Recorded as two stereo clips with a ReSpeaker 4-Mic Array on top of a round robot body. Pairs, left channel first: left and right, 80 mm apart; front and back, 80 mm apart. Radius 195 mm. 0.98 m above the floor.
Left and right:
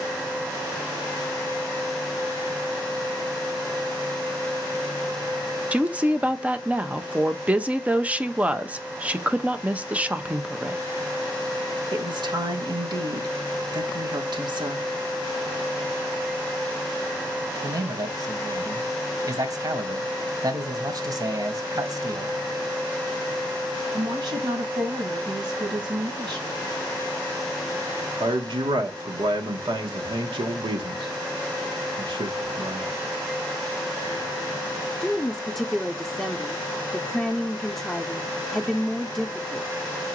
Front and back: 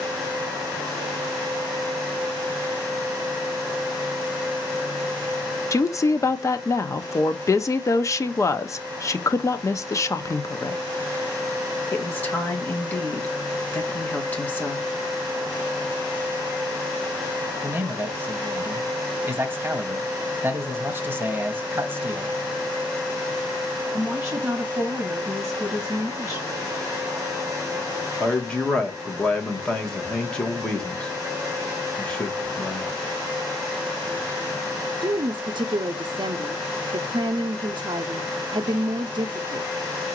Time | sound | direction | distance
5.7 | a woman speaking | 25° right | 0.8 m
11.9 | a woman speaking | 65° right | 1.3 m
17.6 | a man speaking | 120° right | 1.3 m
23.9 | a woman speaking | 105° right | 1.7 m
28.2 | a man speaking | 80° right | 1.4 m
35.0 | a woman speaking | 175° left | 0.6 m